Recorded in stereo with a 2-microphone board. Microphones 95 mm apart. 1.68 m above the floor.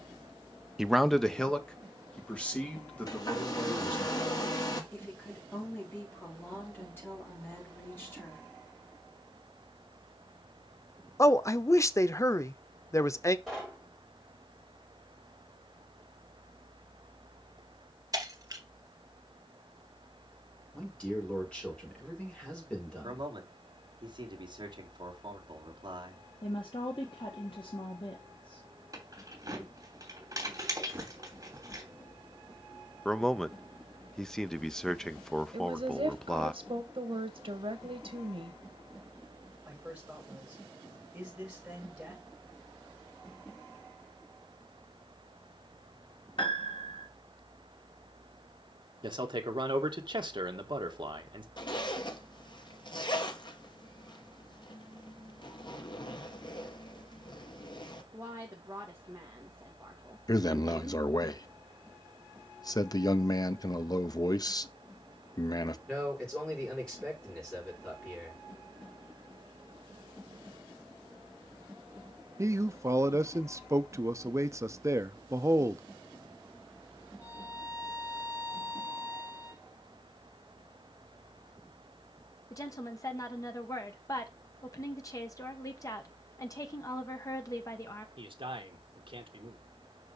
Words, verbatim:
He rounded a hillock. He perceived that the little way was not. If it could only be prolonged until a man reached her. Oh, I wish they'd hurry. There was ang- My dear Lord Chiltern, everything has been done. For a moment, he seemed to be searching for a formidable reply. They must all be cut into small bits. For a moment, he seemed to be searching for a formidable reply. It was as if God spoke the words directly to me. My first thought was, is this then death? Guess I'll take a run over to Chester and the butterfly and... Why the broadest man, said Barkle. Here then lies our way, said the young man in a low voice. Manif- no, it's only the unexpectedness of it, thought Pierre. He who followed us and spoke to us awaits us there. Behold. The gentleman said not another word, but, opening the chaise door, leaped out, and taking Oliver hurriedly by the arm... He is dying, and can't be moved.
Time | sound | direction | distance
0.8 | a man speaking | 5° right (ahead or behind) | 0.5 m
3.1 | a hair dryer | 45° left (ahead or behind) | 1.7 m
4.9 | a woman speaking | 25° left (ahead or behind) | 4 m
11.2 | a man speaking | 35° left (ahead or behind) | 0.6 m
13.5 | knocking | centre (ahead or behind) | 5 m
18.1 | breaking glass | 40° right (ahead or behind) | 2 m
20.7 | a man speaking | 10° left (ahead or behind) | 4.5 m
23.0 | a man speaking | 55° right (ahead or behind) | 2 m
26.4 | a woman speaking | 65° left (ahead or behind) | 1.4 m
28.9 | keys jangling | 35° right (ahead or behind) | 3 m
30.9 | a bird | 25° right (ahead or behind) | 2.0 m
33.0 | a man speaking | 5° left (ahead or behind) | 0.5 m
35.5 | a woman speaking | 70° right (ahead or behind) | 1.4 m
39.6 | a man speaking | 10° right (ahead or behind) | 5 m
46.4 | a piano | 65° left (ahead or behind) | 1.4 m
49.0 | a man speaking | 55° right (ahead or behind) | 1.3 m
51.6 | a zipper | 55° left (ahead or behind) | 1.1 m
58.1 | a woman speaking | 25° right (ahead or behind) | 1.4 m
60.3 | a man speaking | 45° left (ahead or behind) | 0.6 m
65.9 | a man speaking | 10° left (ahead or behind) | 4.5 m
72.4 | a man speaking | 30° right (ahead or behind) | 0.6 m
77.2 | a violin | 35° left (ahead or behind) | 2 m
82.5 | a woman speaking | 35° left (ahead or behind) | 1.4 m
88.2 | a man speaking | 65° right (ahead or behind) | 1.8 m